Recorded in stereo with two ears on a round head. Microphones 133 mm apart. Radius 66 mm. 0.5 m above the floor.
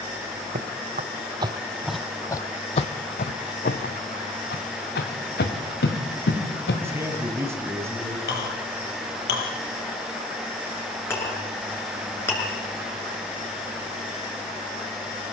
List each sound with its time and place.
0.6 s footsteps: 55° right (ahead or behind), 1.6 m; by 6.7 s 80° left, 4.5 m
6.8 s a man speaking: 20° right (ahead or behind), 3.5 m
8.3 s a clink: 75° left (ahead or behind), 6.5 m
11.1 s a clink: 15° left (ahead or behind), 5.5 m